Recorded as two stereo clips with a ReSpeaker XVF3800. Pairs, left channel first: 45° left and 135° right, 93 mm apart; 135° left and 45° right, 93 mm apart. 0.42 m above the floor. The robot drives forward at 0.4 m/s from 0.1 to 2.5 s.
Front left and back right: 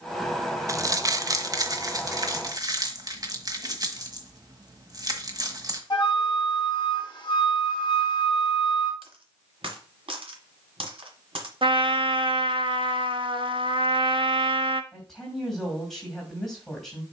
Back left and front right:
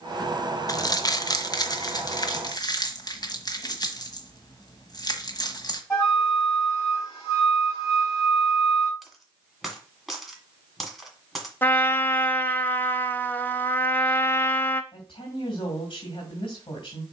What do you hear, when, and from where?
0.7 s crumpling: straight behind, 0.6 m
5.9 s a flute: 85° left, 4 m
9.0 s a dropped coin: 135° right, 1.6 m
11.6 s a trumpet: 155° right, 0.7 m
14.9 s a woman speaking: 130° left, 2.5 m